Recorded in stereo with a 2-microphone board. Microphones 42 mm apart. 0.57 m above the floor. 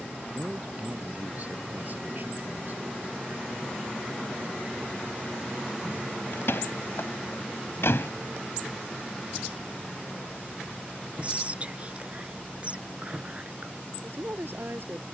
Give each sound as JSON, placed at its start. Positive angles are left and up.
{"t": 0.3, "sound": "a man speaking", "side_deg": -35}
{"t": 6.3, "sound": "a door slam", "side_deg": 80}
{"t": 11.2, "sound": "whispering", "side_deg": -35}
{"t": 14.0, "sound": "a woman speaking", "side_deg": -60}